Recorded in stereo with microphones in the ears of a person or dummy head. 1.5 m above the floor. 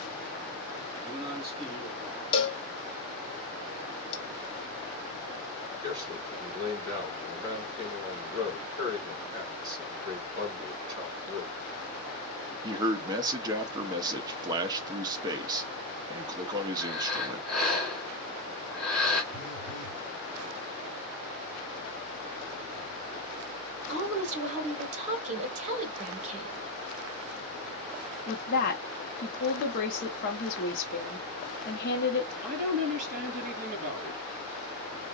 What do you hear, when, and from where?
1.0 s a man speaking: 30° right (ahead or behind), 3 m
2.3 s a cowbell: 30° left (ahead or behind), 1.0 m
5.8 s a man speaking: 25° right (ahead or behind), 3.5 m
12.6 s a man speaking: 20° right (ahead or behind), 0.7 m
16.8 s breathing: centre (ahead or behind), 2.5 m
19.3 s a phone buzzing: 75° left (ahead or behind), 1.2 m
23.9 s a woman speaking: 40° right (ahead or behind), 1.4 m
28.3 s a woman speaking: 50° left (ahead or behind), 0.9 m
32.4 s a woman speaking: 45° right (ahead or behind), 3.5 m